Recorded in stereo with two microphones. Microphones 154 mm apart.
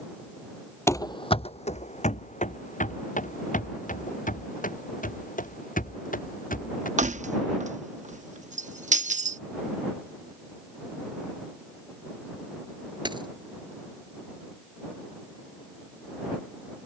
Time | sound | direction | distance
0.9 | running footsteps | 15° left (ahead or behind) | ?
7.0 | keys jangling | 55° right (ahead or behind) | ?
13.1 | a dropped coin | 30° right (ahead or behind) | ?